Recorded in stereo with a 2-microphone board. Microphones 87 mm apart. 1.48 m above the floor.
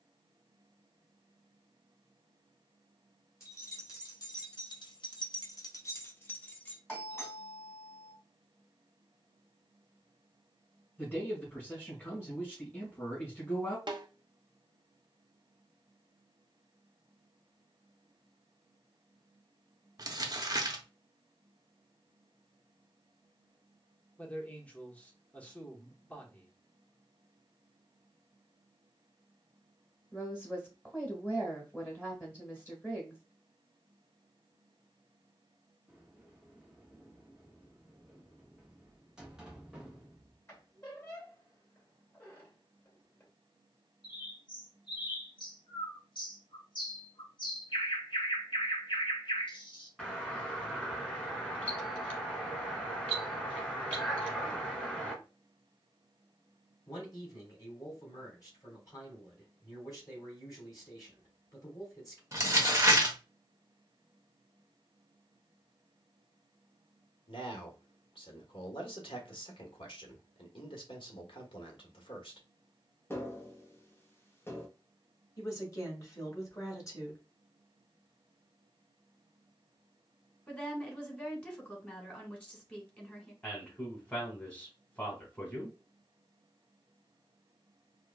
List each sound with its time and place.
3.4 s keys jangling: 35° left (ahead or behind), 1.6 m; by 6.8 s 15° left (ahead or behind), 1.5 m
6.9 s a doorbell: 25° left (ahead or behind), 2 m
11.0 s a man speaking: 20° left (ahead or behind), 2 m
13.9 s a snare drum: 60° right (ahead or behind), 0.7 m
20.0 s crumpling: 45° right (ahead or behind), 0.6 m
24.2 s a man speaking: 15° left (ahead or behind), 1.1 m
30.1 s a woman speaking: 20° left (ahead or behind), 1.3 m
35.9 s a sliding door: 10° right (ahead or behind), 1.2 m
40.5 s a squeak: 40° left (ahead or behind), 2 m
44.0 s a bird: 65° left (ahead or behind), 1.0 m
50.0 s a doorbell: 15° left (ahead or behind), 1.2 m
56.9 s a man speaking: 45° left (ahead or behind), 2.5 m
62.3 s crumpling: 35° right (ahead or behind), 1.4 m
67.3 s a man speaking: 80° left, 1.2 m
73.1 s tapping: 25° left (ahead or behind), 0.9 m
75.4 s a woman speaking: 40° left (ahead or behind), 2 m
80.5 s a woman speaking: 20° left (ahead or behind), 1.8 m
83.4 s a man speaking: 20° left (ahead or behind), 1.6 m